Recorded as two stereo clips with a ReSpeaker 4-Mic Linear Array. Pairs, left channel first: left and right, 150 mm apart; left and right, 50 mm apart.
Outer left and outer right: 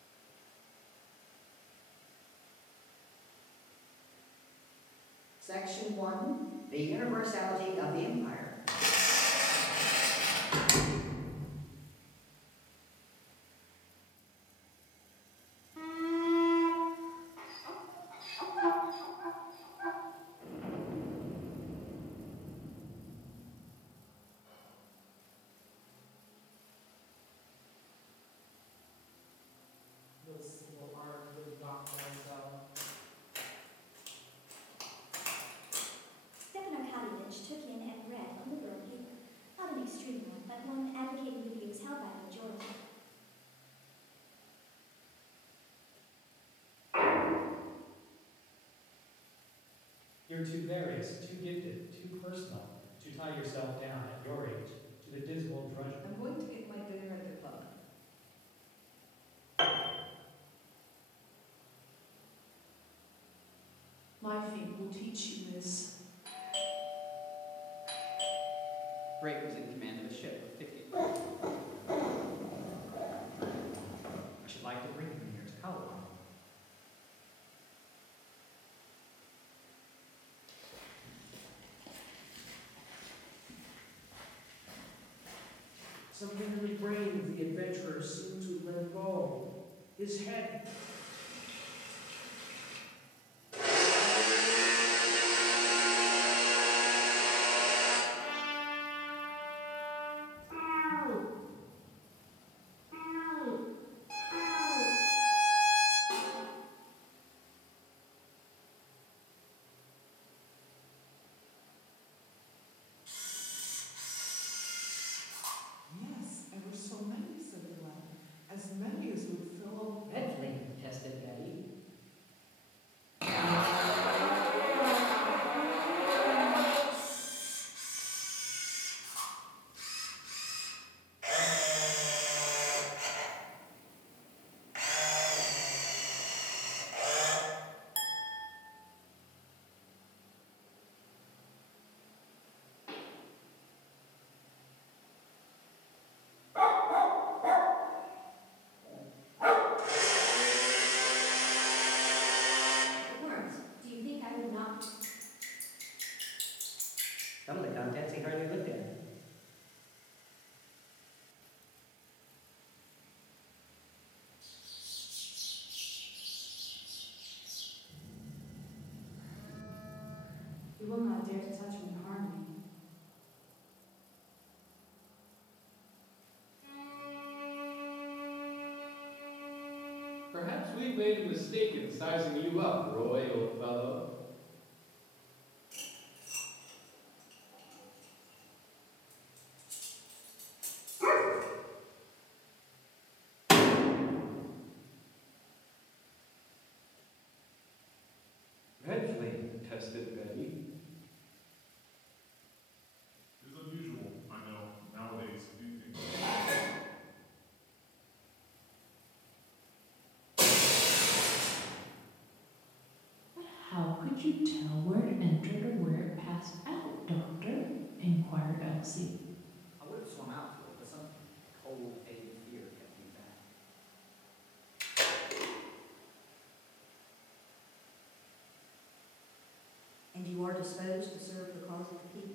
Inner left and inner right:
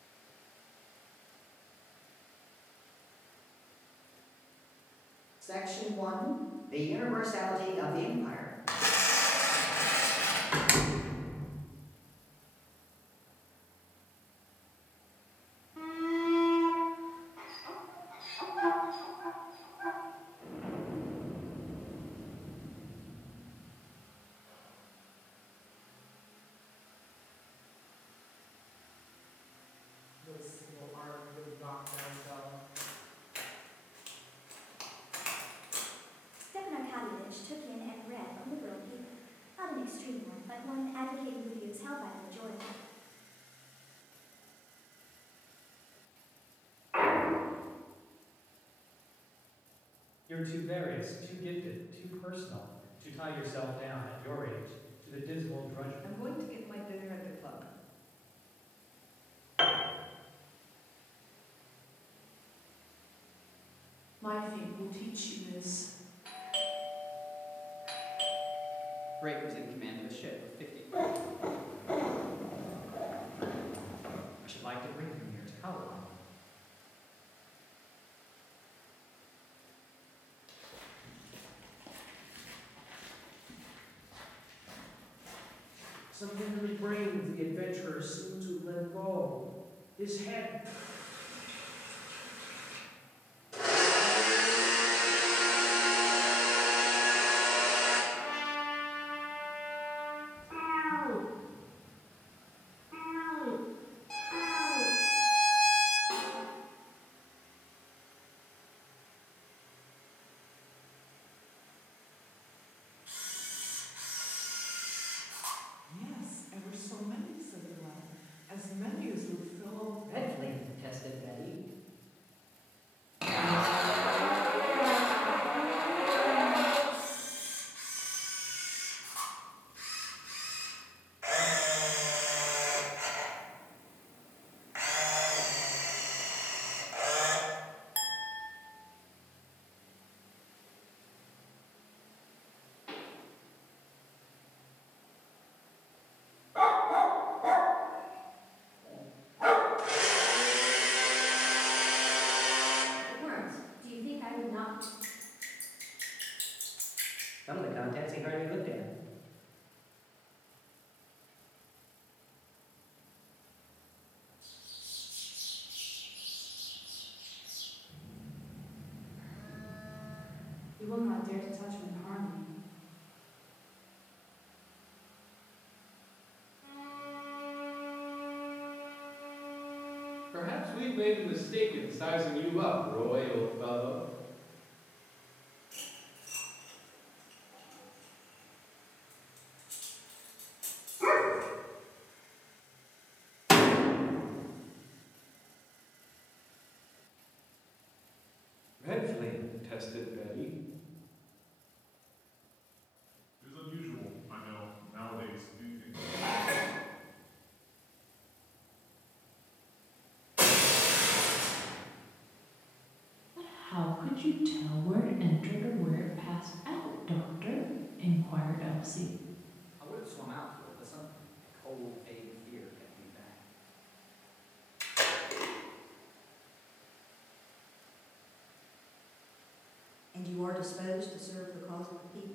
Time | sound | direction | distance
5.4 | a man speaking | 5° right (ahead or behind) | 1.4 m
8.7 | tearing paper | 60° left (ahead or behind) | 0.5 m
10.5 | a door slam | 30° right (ahead or behind) | 0.6 m
15.8 | a shout | centre (ahead or behind) | 0.6 m
20.4 | an explosion | centre (ahead or behind) | 0.7 m
24.4 | whispering | 5° left (ahead or behind) | 1.0 m
30.2 | a woman speaking | 45° left (ahead or behind) | 1.4 m
31.9 | a crack | 20° right (ahead or behind) | 1.1 m
36.5 | a woman speaking | 45° right (ahead or behind) | 0.8 m
42.6 | a snare drum | 5° right (ahead or behind) | 1.1 m
46.9 | a clunk | 30° right (ahead or behind) | 0.9 m
50.3 | a man speaking | 40° left (ahead or behind) | 1.8 m
56.0 | a woman speaking | 30° left (ahead or behind) | 0.9 m
59.6 | a piano | 20° right (ahead or behind) | 0.6 m
64.2 | a woman speaking | 40° left (ahead or behind) | 1.1 m
66.2 | a doorbell | 20° right (ahead or behind) | 1.1 m
69.2 | a man speaking | 5° left (ahead or behind) | 0.6 m
70.9 | a cat meowing | 25° left (ahead or behind) | 0.5 m
74.4 | a man speaking | 5° left (ahead or behind) | 0.9 m
80.5 | footsteps | 25° right (ahead or behind) | 1.2 m
86.1 | a woman speaking | 20° right (ahead or behind) | 1.2 m
90.7 | a running tap | 55° right (ahead or behind) | 0.9 m
93.5 | a blender | 10° left (ahead or behind) | 1.8 m
98.1 | a trumpet | 5° right (ahead or behind) | 1.0 m
100.4 | a cat meowing | 20° right (ahead or behind) | 1.7 m
104.1 | a violin | 10° left (ahead or behind) | 0.9 m
106.1 | a snare drum | 20° left (ahead or behind) | 1.3 m
113.1 | a camera shutter | 35° right (ahead or behind) | 0.8 m
115.9 | a woman speaking | 25° right (ahead or behind) | 0.9 m
120.1 | a man speaking | 45° right (ahead or behind) | 1.1 m
123.2 | a zipper | 15° right (ahead or behind) | 0.8 m
126.9 | a camera shutter | 35° left (ahead or behind) | 1.4 m
131.2 | a camera shutter | 60° right (ahead or behind) | 0.8 m
138.0 | a clink | 35° right (ahead or behind) | 0.5 m
142.9 | a pop | 20° left (ahead or behind) | 0.8 m
146.6 | a dog barking | 15° right (ahead or behind) | 0.8 m
149.8 | a blender | 20° right (ahead or behind) | 0.7 m
152.9 | a woman speaking | 35° right (ahead or behind) | 1.0 m
154.8 | dripping | 40° right (ahead or behind) | 1.2 m
157.5 | a man speaking | 5° left (ahead or behind) | 0.9 m
164.4 | a bird | 50° right (ahead or behind) | 1.1 m
167.9 | a phone buzzing | 25° right (ahead or behind) | 1.4 m
170.8 | a woman speaking | 15° left (ahead or behind) | 1.4 m
176.6 | a violin | 80° left | 0.6 m
180.3 | a man speaking | 30° right (ahead or behind) | 0.8 m
185.7 | cutlery clinking | centre (ahead or behind) | 2.0 m
191.0 | a dog barking | 5° right (ahead or behind) | 1.3 m
193.5 | a door slam | centre (ahead or behind) | 1.0 m
198.8 | a man speaking | 10° right (ahead or behind) | 0.9 m
203.4 | a man speaking | 20° right (ahead or behind) | 1.9 m
205.9 | dishes clattering | 35° right (ahead or behind) | 0.7 m
210.4 | breaking glass | 35° right (ahead or behind) | 0.8 m
213.4 | a woman speaking | 20° right (ahead or behind) | 0.7 m
219.8 | a man speaking | 15° right (ahead or behind) | 1.0 m
224.8 | tape being pulled | 80° left | 0.6 m
230.1 | a woman speaking | 15° right (ahead or behind) | 0.9 m